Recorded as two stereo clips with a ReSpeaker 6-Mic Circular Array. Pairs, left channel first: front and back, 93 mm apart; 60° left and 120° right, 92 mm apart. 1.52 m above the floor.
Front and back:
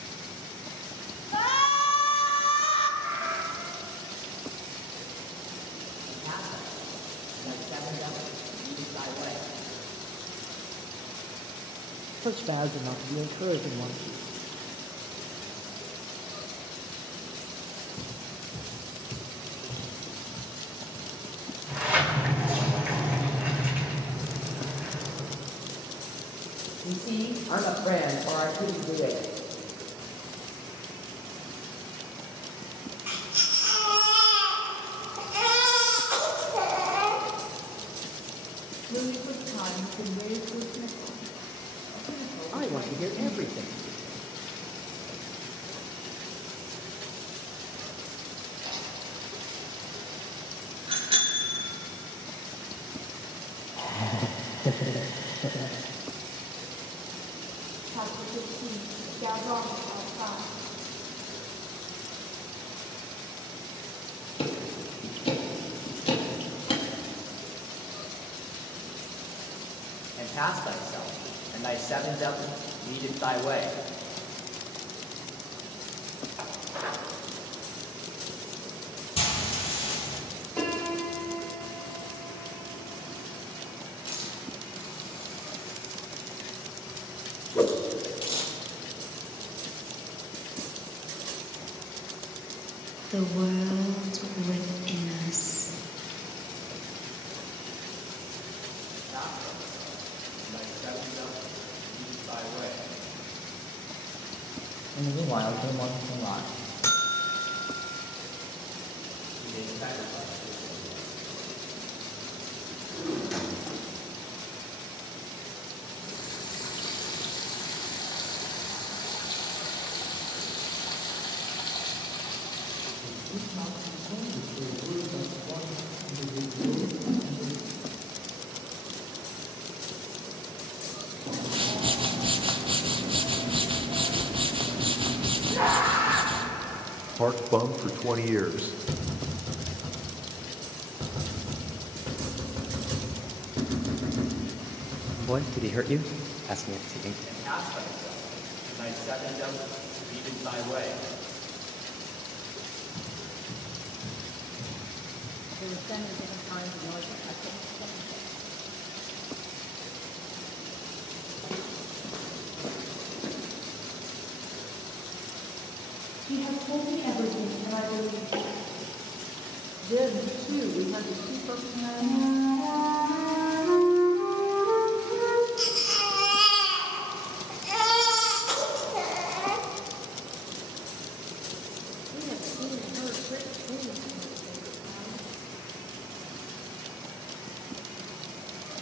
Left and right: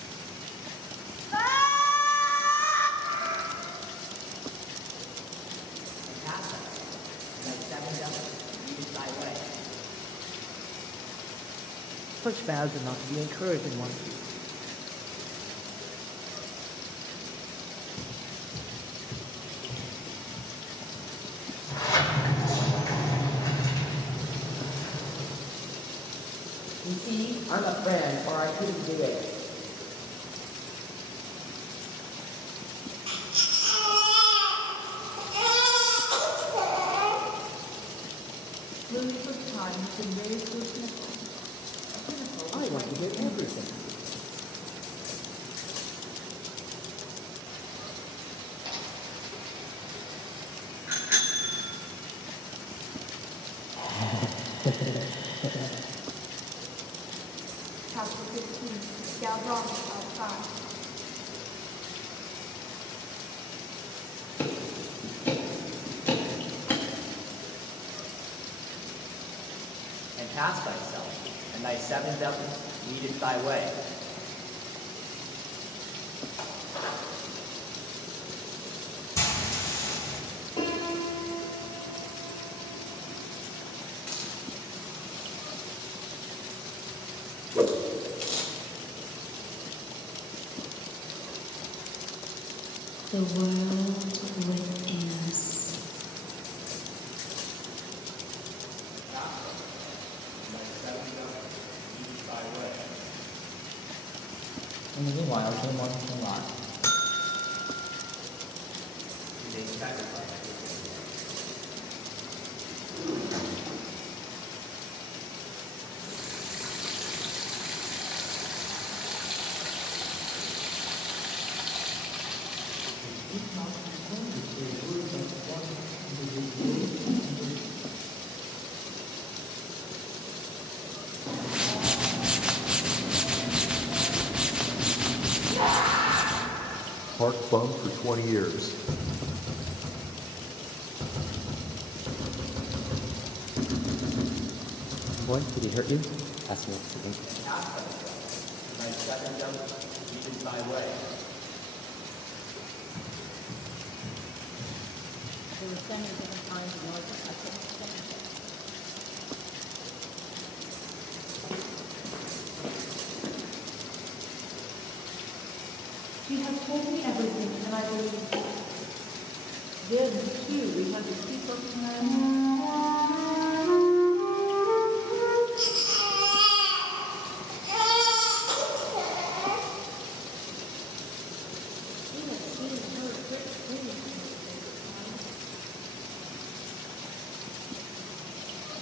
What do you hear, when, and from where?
1.3 s a shout: 5° right, 1.2 m
3.0 s a cat meowing: 120° right, 1.8 m
6.1 s a man speaking: 175° left, 5 m
12.2 s a man speaking: 170° left, 0.6 m
18.0 s footsteps: 5° left, 1.6 m; by 22.5 s 65° left, 3 m
21.6 s a sliding door: 105° left, 3.5 m
26.8 s a woman speaking: 20° left, 1.2 m
33.1 s a baby crying: 115° right, 3.5 m
38.9 s a woman speaking: 10° left, 1.7 m
42.5 s a man speaking: 95° left, 0.9 m
48.6 s a dropped coin: 150° right, 3.5 m
50.9 s a bicycle bell: 175° left, 4 m
53.8 s laughter: 45° left, 0.7 m
57.9 s a woman speaking: 165° left, 2.5 m
64.4 s ticking: 10° right, 2 m
70.2 s a man speaking: 60° right, 1.6 m
76.4 s dishes clattering: 115° left, 3.5 m
79.2 s frying: straight ahead, 2.5 m
80.6 s a piano: 80° left, 3 m
84.1 s a hiss: 20° right, 4.5 m
87.5 s a whoosh: 60° right, 1.3 m
93.1 s a woman speaking: 90° left, 1.7 m
98.9 s a man speaking: 130° right, 3 m
105.0 s a man speaking: 45° left, 1.2 m
106.8 s a buzzer: 30° left, 1.3 m
109.4 s a man speaking: 45° right, 4.5 m
112.7 s a drawer: 90° right, 1.5 m
116.0 s a running tap: 35° right, 1.5 m
123.0 s a man speaking: 130° left, 3.5 m
126.6 s a whoosh: 100° left, 4 m
131.3 s a whoosh: 160° left, 0.7 m
135.5 s a scream: 110° right, 4 m
137.2 s a man speaking: 110° left, 0.8 m
138.9 s tapping: 145° right, 3.5 m
145.1 s a man speaking: 90° left, 0.7 m
147.2 s a man speaking: 100° left, 4 m
152.9 s footsteps: 45° right, 5.5 m; by 155.4 s 30° right, 5 m
155.6 s a woman speaking: 35° left, 0.8 m
161.4 s footsteps: 65° right, 2.5 m; by 163.5 s 35° right, 3.5 m
166.2 s a woman speaking: 10° right, 2 m
168.3 s chopping: 150° left, 4 m
169.8 s a woman speaking: 135° right, 1.4 m
171.7 s a flute: 110° left, 2 m
175.6 s a baby crying: 90° right, 2.5 m
182.1 s a woman speaking: 125° right, 2 m